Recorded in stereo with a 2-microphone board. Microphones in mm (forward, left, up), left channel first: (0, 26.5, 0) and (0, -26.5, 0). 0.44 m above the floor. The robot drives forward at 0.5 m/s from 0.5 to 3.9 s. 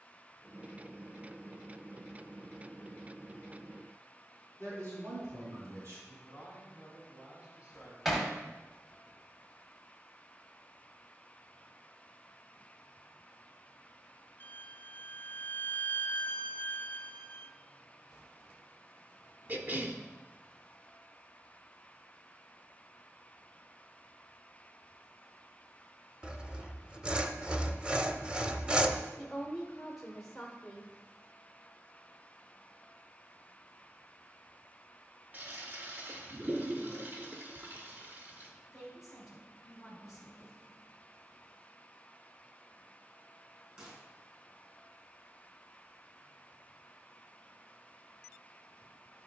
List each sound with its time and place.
4.6 s a man speaking: 60° right (ahead or behind), 3.5 m
6.2 s a man speaking: 30° right (ahead or behind), 3 m
8.1 s hammering: 5° right (ahead or behind), 1.1 m
14.4 s a violin: 40° left (ahead or behind), 0.5 m
19.5 s a cough: 30° right (ahead or behind), 0.8 m
26.2 s sawing: 15° right (ahead or behind), 0.5 m
29.2 s a woman speaking: 5° left (ahead or behind), 1.0 m
35.3 s a toilet flushing: 35° right (ahead or behind), 1.0 m
38.7 s a woman speaking: 5° right (ahead or behind), 2.5 m
43.8 s a gunshot: 20° right (ahead or behind), 3.5 m